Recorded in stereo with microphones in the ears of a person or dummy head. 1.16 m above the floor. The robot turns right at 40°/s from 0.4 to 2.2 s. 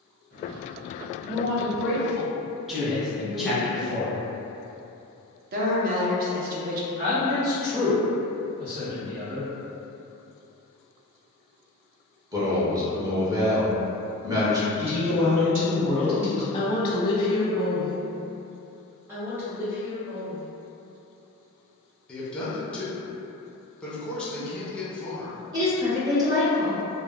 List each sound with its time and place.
1.3 s a woman speaking: 40° left (ahead or behind), 0.6 m; by 3.7 s 80° left, 0.6 m
2.7 s a man speaking: 5° right (ahead or behind), 0.8 m
5.5 s a woman speaking: 50° right (ahead or behind), 0.6 m
7.0 s a man speaking: 35° right (ahead or behind), 0.8 m
12.3 s a man speaking: 20° right (ahead or behind), 0.7 m
14.8 s a woman speaking: 65° right (ahead or behind), 1.3 m
16.5 s a woman speaking: 20° left (ahead or behind), 0.6 m
19.1 s a woman speaking: 15° right (ahead or behind), 1.2 m
22.1 s a man speaking: 5° left (ahead or behind), 0.6 m
25.5 s a woman speaking: 20° right (ahead or behind), 0.5 m